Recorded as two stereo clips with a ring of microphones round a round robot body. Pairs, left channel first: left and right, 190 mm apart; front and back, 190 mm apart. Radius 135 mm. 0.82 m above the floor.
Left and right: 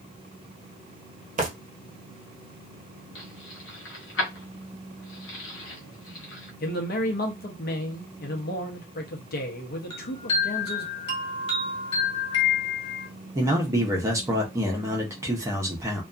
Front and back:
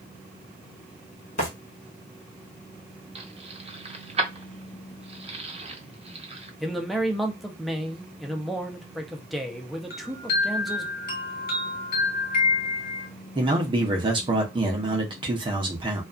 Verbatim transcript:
In the merry month of May, in a morn at break of day, with a troop of damsels... The amount of beaver thus brought in amounted to two thousand pounds.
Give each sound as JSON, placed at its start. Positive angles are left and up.
{"t": 1.4, "sound": "footsteps", "azimuth_deg": -50, "distance_m": 1.4}
{"t": 3.1, "sound": "keys jangling", "azimuth_deg": 120, "distance_m": 0.7}
{"t": 6.6, "sound": "a man speaking", "azimuth_deg": 90, "distance_m": 0.8}
{"t": 9.9, "sound": "a chime", "azimuth_deg": 30, "distance_m": 1.6}
{"t": 13.3, "sound": "a man speaking", "azimuth_deg": -150, "distance_m": 0.6}